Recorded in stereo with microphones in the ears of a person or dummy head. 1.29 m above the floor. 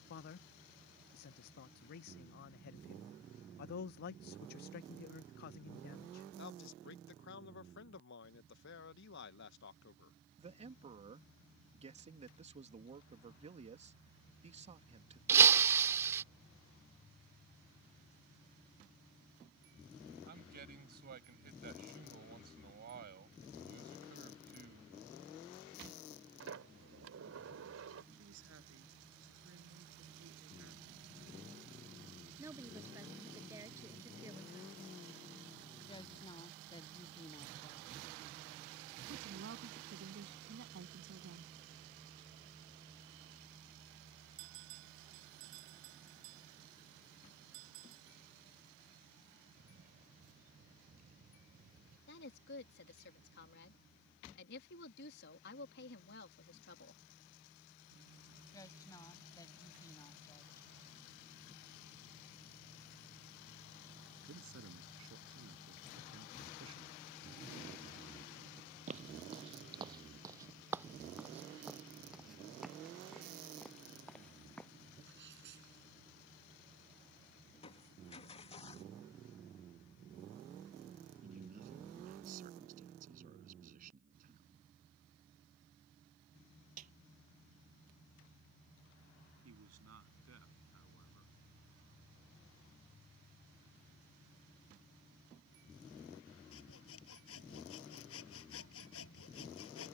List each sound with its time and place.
0.1 s a man speaking: 60° left (ahead or behind)
6.4 s a man speaking: 70° left (ahead or behind)
10.4 s a man speaking: 25° right (ahead or behind)
15.3 s breaking glass: 10° right (ahead or behind)
20.3 s a man speaking: 50° right (ahead or behind)
26.4 s a sliding door: 85° right
28.1 s a woman speaking: 80° right
32.4 s a woman speaking: 15° right (ahead or behind)
35.9 s a woman speaking: 25° left (ahead or behind)
39.1 s a woman speaking: 65° right (ahead or behind)
44.4 s a bell: 75° right (ahead or behind)
49.5 s a camera shutter: 45° right (ahead or behind)
52.1 s a woman speaking: 65° left (ahead or behind)
58.5 s a woman speaking: 20° left (ahead or behind)
64.2 s a man speaking: 70° right (ahead or behind)
68.9 s footsteps: 40° right (ahead or behind); by 74.7 s 10° left (ahead or behind)
75.0 s a sneeze: 65° right (ahead or behind)
77.5 s crushing: 40° left (ahead or behind)
81.2 s a man speaking: 45° right (ahead or behind)
86.8 s a snare drum: 45° right (ahead or behind)
89.4 s a man speaking: 90° right
96.5 s sawing: 80° left